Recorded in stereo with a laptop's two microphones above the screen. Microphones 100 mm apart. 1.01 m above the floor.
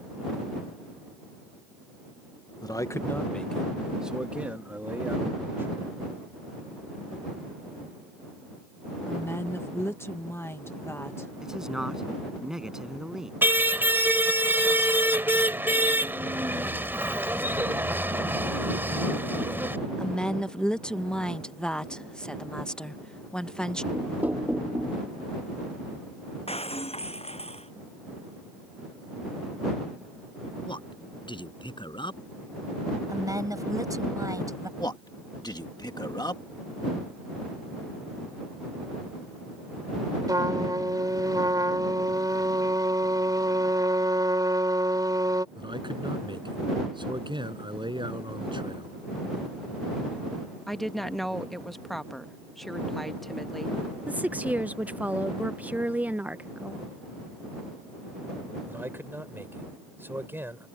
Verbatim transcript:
But I could not make it, so again I lay out. Man of little mind, that. It is not negative in the least. A man of little mind, that, said the master, when Fan Shui... What? Did you pick her up? A man of little mind, that... What? Did you pick her up? But I could not make it, so again I lay out on the trail. I did not know it was proper, she replied timidly. The six years which followed were purely anarchical. But I could not make it, so again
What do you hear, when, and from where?
2.6 s a man speaking: 40° left (ahead or behind); by 6.0 s 25° right (ahead or behind)
9.1 s a woman speaking: 25° left (ahead or behind)
11.4 s a man speaking: 5° right (ahead or behind)
13.4 s a car horn: 20° right (ahead or behind)
20.0 s a woman speaking: 10° left (ahead or behind)
23.9 s knocking: 15° right (ahead or behind)
26.5 s breaking glass: 80° left
30.7 s a man speaking: 50° left (ahead or behind)
33.1 s a woman speaking: 35° right (ahead or behind)
34.8 s a man speaking: 40° left (ahead or behind)
40.3 s a trumpet: 40° right (ahead or behind)
45.5 s a man speaking: 50° right (ahead or behind)
50.7 s a woman speaking: 5° left (ahead or behind)
54.1 s a woman speaking: 15° right (ahead or behind)
58.7 s a man speaking: 20° right (ahead or behind)